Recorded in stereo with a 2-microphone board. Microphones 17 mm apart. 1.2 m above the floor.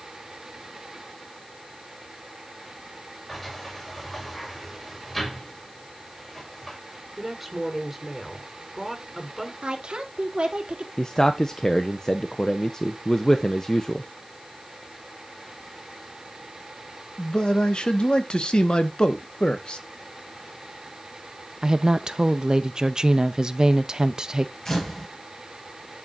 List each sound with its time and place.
3.3 s a sliding door: 10° left (ahead or behind), 5 m
7.2 s a woman speaking: 10° right (ahead or behind), 4.5 m
9.6 s a woman speaking: 70° right (ahead or behind), 2.5 m
11.0 s a man speaking: 35° left (ahead or behind), 0.9 m
17.2 s a man speaking: 65° left (ahead or behind), 1.5 m
21.6 s a woman speaking: 40° right (ahead or behind), 0.9 m
24.6 s a camera shutter: 35° left (ahead or behind), 6.5 m